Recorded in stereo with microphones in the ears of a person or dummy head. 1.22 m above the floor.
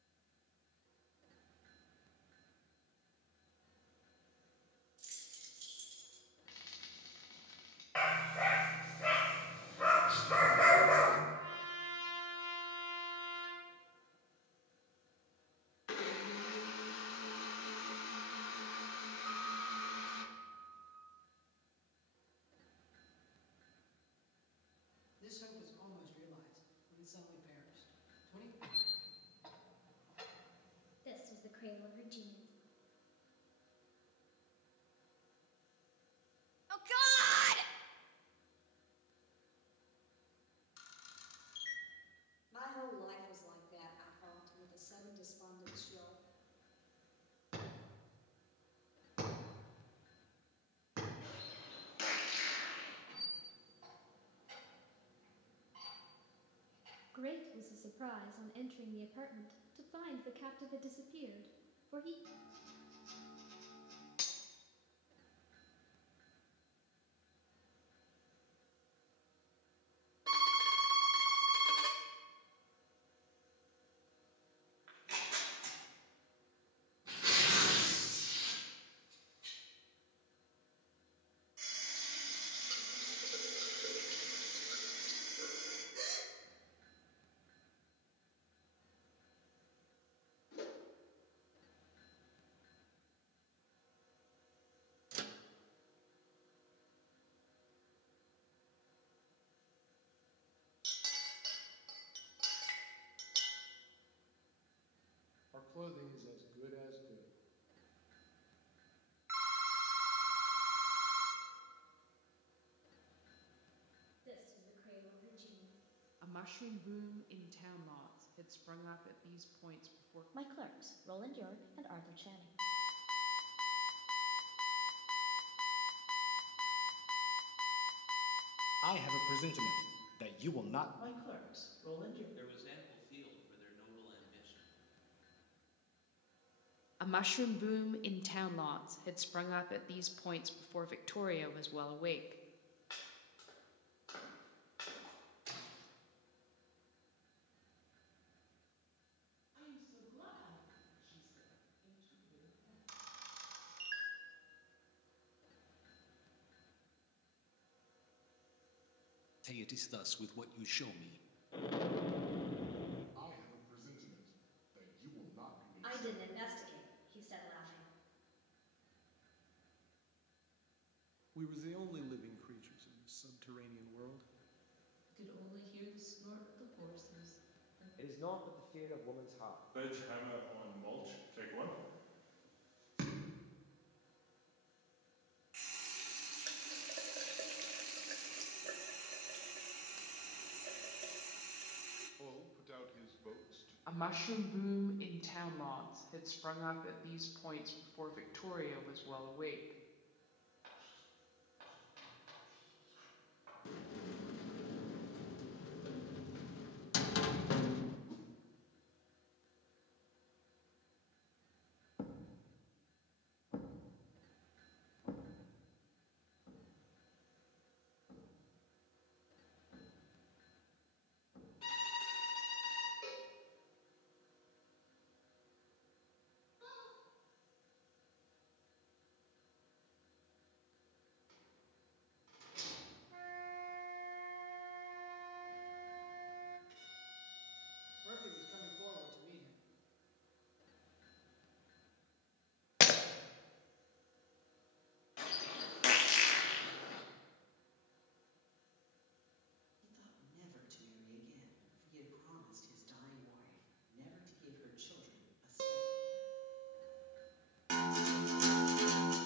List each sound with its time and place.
5.0 s keys jangling: 45° right (ahead or behind), 1.1 m; by 6.2 s 85° right, 2.5 m
6.5 s frying: 20° left (ahead or behind), 1.1 m
8.0 s a dog barking: 5° left (ahead or behind), 1.6 m
11.3 s a trumpet: 20° right (ahead or behind), 1.8 m
15.9 s a blender: 75° left (ahead or behind), 0.9 m
19.2 s a piano: 10° right (ahead or behind), 1.2 m
25.2 s a man speaking: 85° left, 2.5 m
28.6 s a squeak: 10° right (ahead or behind), 2.5 m
31.1 s a woman speaking: 60° left (ahead or behind), 1.4 m
36.7 s a shout: 70° right (ahead or behind), 0.6 m
40.8 s a camera shutter: 70° left (ahead or behind), 1.3 m
42.5 s a woman speaking: 30° left (ahead or behind), 3 m
45.7 s a thud: 75° right (ahead or behind), 4 m
51.2 s a bird: 55° left (ahead or behind), 3.5 m
53.1 s a squeak: 45° right (ahead or behind), 4.5 m
57.1 s a woman speaking: 35° right (ahead or behind), 0.6 m
62.2 s a guitar: 75° right (ahead or behind), 4 m
64.2 s cutlery clinking: 60° left (ahead or behind), 0.8 m
70.3 s a violin: 20° right (ahead or behind), 0.7 m
74.9 s tearing paper: 55° right (ahead or behind), 2 m
77.0 s tearing paper: 25° right (ahead or behind), 5 m
81.6 s a running tap: 75° right (ahead or behind), 4.5 m
85.9 s a gasp: 60° right (ahead or behind), 1.6 m
90.5 s a whoosh: 55° left (ahead or behind), 1.2 m
95.1 s a microwave: 55° right (ahead or behind), 0.6 m
100.8 s a clink: 25° right (ahead or behind), 1.6 m
102.7 s tapping: 25° left (ahead or behind), 0.7 m
105.5 s a man speaking: 35° right (ahead or behind), 1.2 m
109.3 s a phone ringing: 15° right (ahead or behind), 1.3 m
114.2 s a woman speaking: 80° right, 3 m
116.2 s a woman speaking: 75° right (ahead or behind), 0.5 m
120.3 s a woman speaking: 20° right (ahead or behind), 0.8 m
122.6 s an alarm clock: 10° left (ahead or behind), 0.9 m
128.8 s a man speaking: 45° left (ahead or behind), 0.6 m
131.0 s a woman speaking: 30° left (ahead or behind), 2.5 m
132.3 s a man speaking: 65° left (ahead or behind), 2.5 m
137.0 s a woman speaking: 60° left (ahead or behind), 0.5 m
142.9 s chopping: 25° left (ahead or behind), 2.5 m
145.4 s a splash: 80° right, 5.5 m
149.5 s a woman speaking: 45° right (ahead or behind), 5 m
152.9 s a camera shutter: 45° right (ahead or behind), 0.7 m
159.4 s a man speaking: 65° left (ahead or behind), 0.6 m
161.5 s an explosion: 20° left (ahead or behind), 0.6 m
163.2 s a man speaking: 25° right (ahead or behind), 1.6 m
165.8 s a woman speaking: 60° right (ahead or behind), 2.5 m
171.3 s a man speaking: 55° right (ahead or behind), 0.5 m
175.1 s a woman speaking: 85° right, 2.5 m
178.0 s a man speaking: 45° left (ahead or behind), 0.6 m
179.8 s hammering: 60° right (ahead or behind), 1.9 m
185.5 s a running tap: 45° right (ahead or behind), 0.8 m
192.2 s a man speaking: centre (ahead or behind), 1.0 m
193.9 s a woman speaking: 20° left (ahead or behind), 1.1 m
200.6 s writing: 55° right (ahead or behind), 5 m
203.7 s a sliding door: 80° left, 0.9 m
208.1 s a whoosh: 20° left (ahead or behind), 3 m
212.0 s a thud: 40° left (ahead or behind), 0.9 m
216.5 s a thud: 80° left, 3 m
221.6 s a violin: 30° left (ahead or behind), 1.4 m
223.0 s a cowbell: 20° right (ahead or behind), 1.5 m
226.6 s a squeak: 5° right (ahead or behind), 4 m
231.3 s a rattle: 80° right, 4 m
233.1 s a flute: 50° right (ahead or behind), 0.8 m
236.7 s a violin: 75° right (ahead or behind), 5 m
238.0 s a man speaking: 60° right (ahead or behind), 3.5 m
242.8 s breaking glass: 60° left (ahead or behind), 0.6 m
245.2 s a bird: 50° left (ahead or behind), 1.2 m
249.8 s a woman speaking: 85° right, 5 m
255.6 s a guitar: 75° right (ahead or behind), 0.8 m
257.7 s a guitar: 45° right (ahead or behind), 1.6 m